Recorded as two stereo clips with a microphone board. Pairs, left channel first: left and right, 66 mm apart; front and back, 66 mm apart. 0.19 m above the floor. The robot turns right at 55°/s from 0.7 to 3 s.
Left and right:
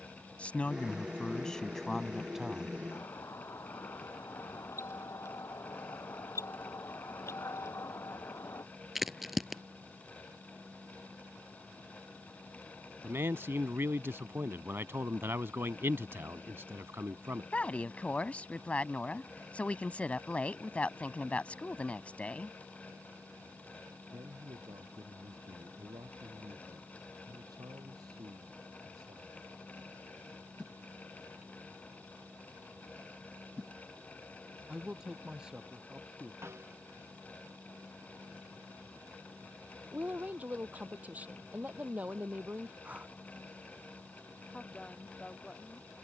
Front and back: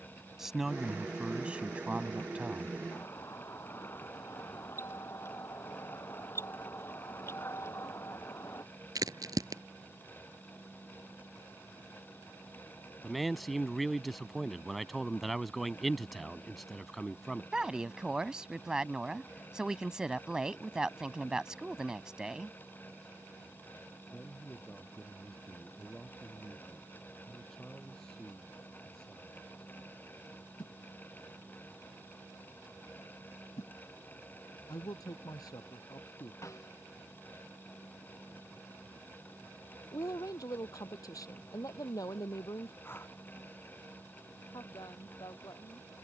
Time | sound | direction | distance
0.4 | a man speaking | 105° left | ?
2.9 | a doorbell | 40° left | ?
8.9 | a crack | 175° right | ?
13.0 | a man speaking | 90° right | ?
17.5 | a woman speaking | 115° left | ?
24.1 | a man speaking | 85° right | ?
30.6 | a whoosh | 5° left | ?
34.7 | a man speaking | 10° right | ?
36.4 | a snare drum | 40° right | ?
39.9 | a woman speaking | 25° right | ?
42.8 | breathing | 30° right | ?
44.5 | a woman speaking | 10° left | ?